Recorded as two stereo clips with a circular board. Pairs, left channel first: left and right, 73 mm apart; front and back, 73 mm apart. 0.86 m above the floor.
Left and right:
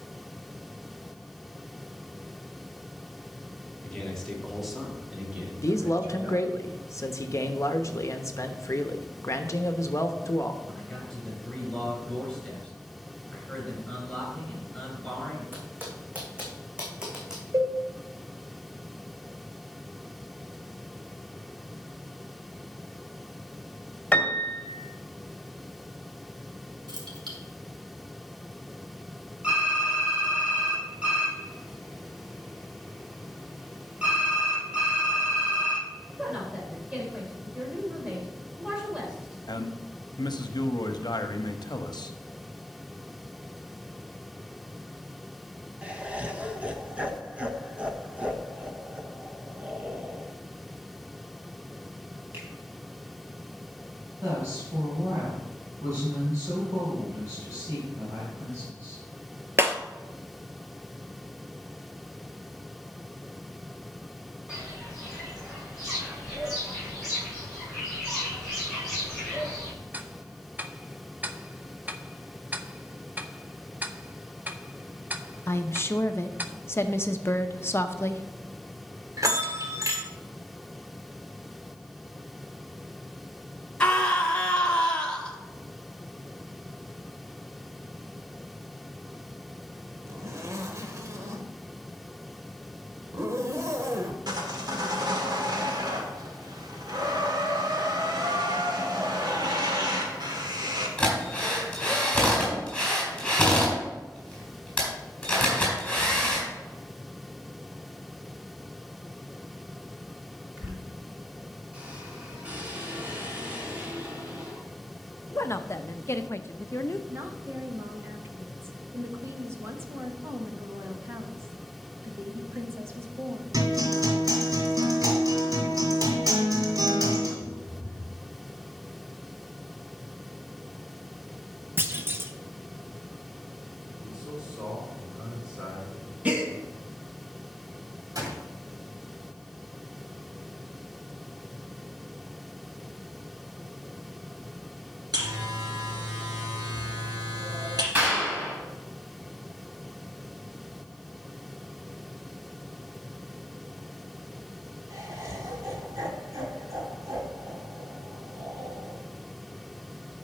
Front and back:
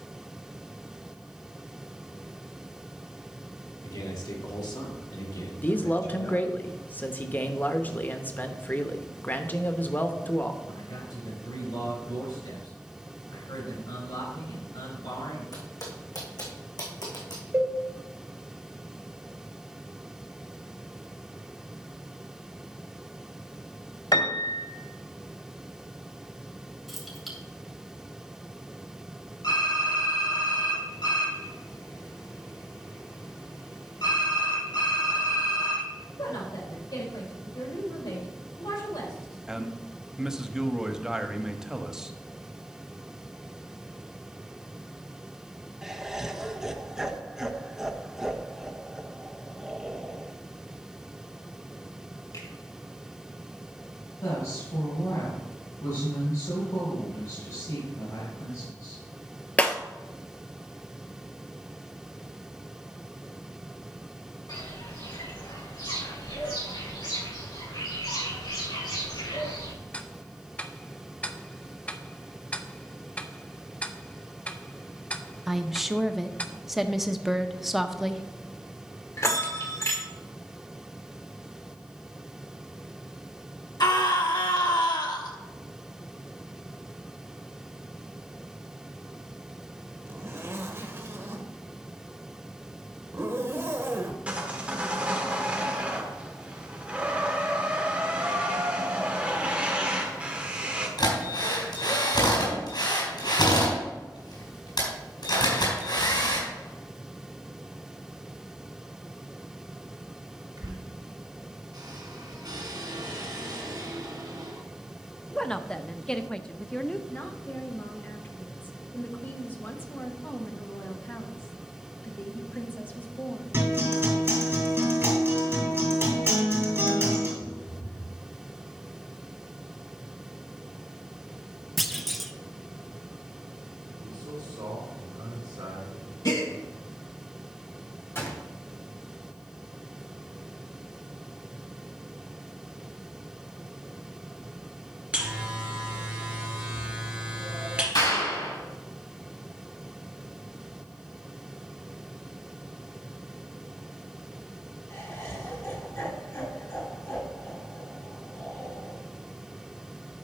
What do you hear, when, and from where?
3.8 s a man speaking: 15° left, 2 m; by 6.5 s 40° right, 2.5 m
5.6 s a man speaking: 60° left, 0.9 m
10.6 s a man speaking: 10° left, 5 m
15.5 s footsteps: 30° right, 3.5 m; by 17.4 s 10° right, 4 m
17.5 s a cowbell: 125° right, 2 m
24.1 s a piano: 15° left, 2 m
26.9 s keys jangling: 90° right, 3 m
29.4 s typing on a keyboard: 15° right, 5.5 m
36.1 s a woman speaking: 15° right, 3 m
39.5 s a man speaking: 100° left, 0.9 m
45.8 s laughter: 110° right, 0.9 m
52.3 s a finger snap: 30° right, 4 m
54.2 s a woman speaking: 35° right, 4 m
59.6 s breaking glass: 60° right, 1.0 m
64.5 s footsteps: 15° right, 3.5 m; by 69.7 s 5° right, 7 m
69.9 s ticking: 55° right, 0.6 m
75.5 s a woman speaking: 95° left, 0.7 m
79.2 s a bell: 50° right, 1.5 m
83.8 s a scream: 15° left, 1.4 m
90.1 s a zipper: 130° right, 1.0 m
94.3 s sawing: 110° right, 1.8 m
101.0 s a drill: 10° left, 4.5 m
110.6 s a squeak: 160° right, 3 m
115.3 s a woman speaking: 75° left, 0.6 m
117.1 s a woman speaking: 55° right, 1.2 m
123.5 s a guitar: 120° right, 4 m
127.4 s a phone buzzing: 50° left, 1.2 m
131.8 s a clunk: 90° right, 0.7 m
134.0 s a man speaking: 165° right, 2.5 m
136.2 s a gasp: 25° right, 1.9 m
138.2 s a gunshot: 55° right, 2.5 m
145.1 s a buzzer: 105° right, 2.5 m
147.9 s a clap: 20° right, 5 m
154.9 s laughter: 55° right, 3 m